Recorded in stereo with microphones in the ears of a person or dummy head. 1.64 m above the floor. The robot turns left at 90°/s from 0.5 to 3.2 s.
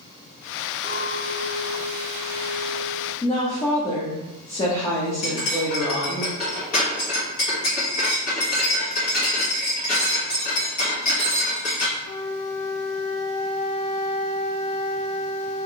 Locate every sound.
0.8 s a clink: 95° right, 1.1 m; by 3.1 s 60° left, 1.1 m
3.2 s a woman speaking: 10° left (ahead or behind), 0.8 m
5.2 s cutlery clinking: 40° left (ahead or behind), 1.5 m
12.0 s a flute: 30° left (ahead or behind), 0.9 m